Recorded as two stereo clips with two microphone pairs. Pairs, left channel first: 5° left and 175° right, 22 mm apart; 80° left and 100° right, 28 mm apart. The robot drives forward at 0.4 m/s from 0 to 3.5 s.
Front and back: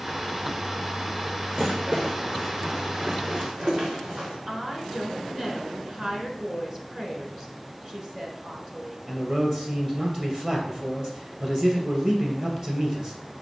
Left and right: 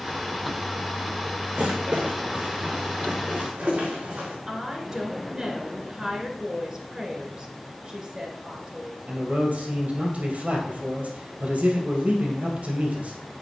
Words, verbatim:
I don't know hired boys' prayers, she said haughtily. And the road seemed not to be flat before us, but as if it were leaping up to meet us.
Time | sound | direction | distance
1.5 | a rattle | 115° right | 3 m
4.5 | a woman speaking | 140° right | 1.3 m
9.1 | a man speaking | 120° right | 2.5 m